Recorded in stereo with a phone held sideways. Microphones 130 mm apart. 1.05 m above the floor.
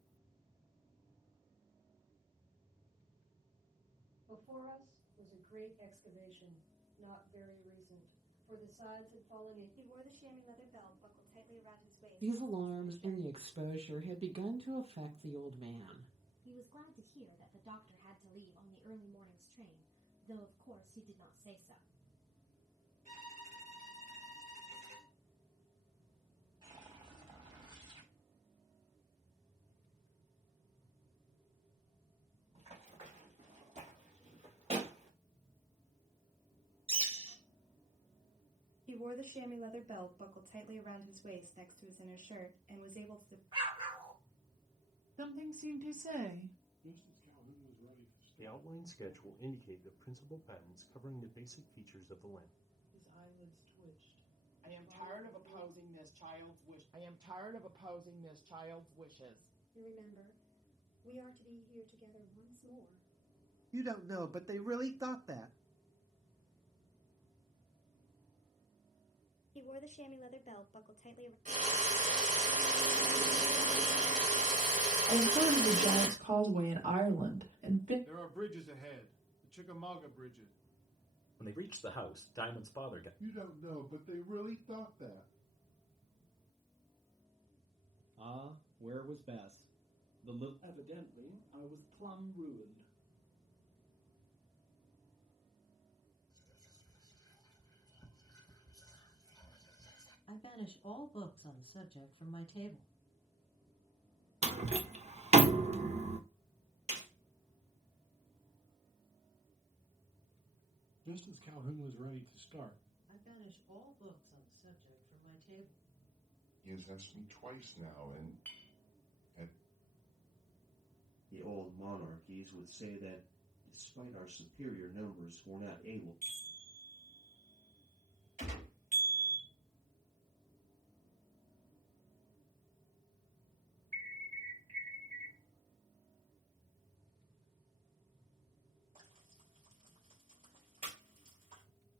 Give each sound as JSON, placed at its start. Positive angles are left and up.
{"t": 4.3, "sound": "a woman speaking", "side_deg": -70, "distance_m": 2.5}
{"t": 9.8, "sound": "a woman speaking", "side_deg": -75, "distance_m": 3.0}
{"t": 12.2, "sound": "a woman speaking", "side_deg": -45, "distance_m": 0.8}
{"t": 16.4, "sound": "a woman speaking", "side_deg": -60, "distance_m": 1.5}
{"t": 23.1, "sound": "a violin", "side_deg": -80, "distance_m": 4.0}
{"t": 26.6, "sound": "a whoosh", "side_deg": -40, "distance_m": 1.5}
{"t": 32.5, "sound": "running footsteps", "side_deg": -55, "distance_m": 2.5}
{"t": 34.7, "sound": "a pop", "side_deg": -50, "distance_m": 1.3}
{"t": 36.9, "sound": "a bird", "side_deg": -45, "distance_m": 1.0}
{"t": 38.9, "sound": "a woman speaking", "side_deg": -65, "distance_m": 1.5}
{"t": 43.5, "sound": "an explosion", "side_deg": -40, "distance_m": 0.9}
{"t": 45.2, "sound": "a woman speaking", "side_deg": -70, "distance_m": 0.8}
{"t": 46.8, "sound": "a man speaking", "side_deg": -70, "distance_m": 2.5}
{"t": 48.4, "sound": "a man speaking", "side_deg": 25, "distance_m": 0.7}
{"t": 52.9, "sound": "a woman speaking", "side_deg": -75, "distance_m": 3.5}
{"t": 54.6, "sound": "a woman speaking", "side_deg": -70, "distance_m": 1.6}
{"t": 56.9, "sound": "a woman speaking", "side_deg": -35, "distance_m": 0.5}
{"t": 59.8, "sound": "a woman speaking", "side_deg": -75, "distance_m": 3.0}
{"t": 63.7, "sound": "a man speaking", "side_deg": -25, "distance_m": 0.6}
{"t": 69.5, "sound": "a woman speaking", "side_deg": 65, "distance_m": 0.5}
{"t": 71.5, "sound": "a drill", "side_deg": -75, "distance_m": 2.5}
{"t": 75.1, "sound": "a woman speaking", "side_deg": -65, "distance_m": 1.8}
{"t": 78.1, "sound": "a man speaking", "side_deg": 0, "distance_m": 0.8}
{"t": 81.4, "sound": "a man speaking", "side_deg": 30, "distance_m": 0.6}
{"t": 83.2, "sound": "a man speaking", "side_deg": -70, "distance_m": 2.0}
{"t": 88.2, "sound": "a man speaking", "side_deg": -50, "distance_m": 0.6}
{"t": 90.6, "sound": "a man speaking", "side_deg": -75, "distance_m": 2.5}
{"t": 96.3, "sound": "whispering", "side_deg": 30, "distance_m": 0.9}
{"t": 100.3, "sound": "a woman speaking", "side_deg": 45, "distance_m": 0.9}
{"t": 104.4, "sound": "a door slam", "side_deg": -55, "distance_m": 0.7}
{"t": 106.9, "sound": "a snare drum", "side_deg": -55, "distance_m": 2.0}
{"t": 111.0, "sound": "a man speaking", "side_deg": -40, "distance_m": 1.6}
{"t": 113.1, "sound": "a woman speaking", "side_deg": -80, "distance_m": 3.5}
{"t": 116.6, "sound": "a man speaking", "side_deg": -75, "distance_m": 3.5}
{"t": 118.5, "sound": "a clink", "side_deg": 10, "distance_m": 0.7}
{"t": 121.3, "sound": "a man speaking", "side_deg": -60, "distance_m": 2.0}
{"t": 126.2, "sound": "a chime", "side_deg": -70, "distance_m": 2.5}
{"t": 128.4, "sound": "a gunshot", "side_deg": -85, "distance_m": 4.0}
{"t": 133.9, "sound": "an alarm", "side_deg": -65, "distance_m": 1.9}
{"t": 138.9, "sound": "frying", "side_deg": -80, "distance_m": 3.0}